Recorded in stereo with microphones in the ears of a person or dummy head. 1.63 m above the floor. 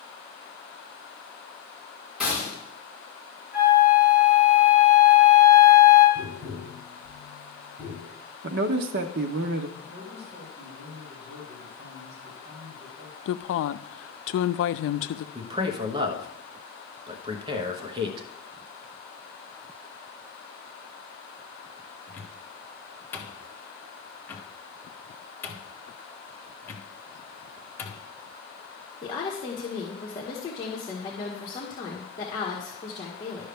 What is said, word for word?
But notice that the learned DuPont to invite him to the... We pray for love, but prepare for hate. The oddest thing to me was that Mister Jameson had known for some time that Alex was Jack Bailey.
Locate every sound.
2.2 s a gunshot: 5° right (ahead or behind), 5 m
3.5 s a flute: 10° right (ahead or behind), 4.5 m
6.2 s tapping: 5° left (ahead or behind), 6 m
8.4 s a man speaking: 60° right (ahead or behind), 0.6 m
9.8 s a man speaking: 60° right (ahead or behind), 4 m
13.2 s a woman speaking: 70° left (ahead or behind), 0.5 m
15.3 s a man speaking: 25° right (ahead or behind), 1.2 m
22.1 s a cupboard door: 10° left (ahead or behind), 1.2 m
29.0 s a woman speaking: 20° left (ahead or behind), 1.6 m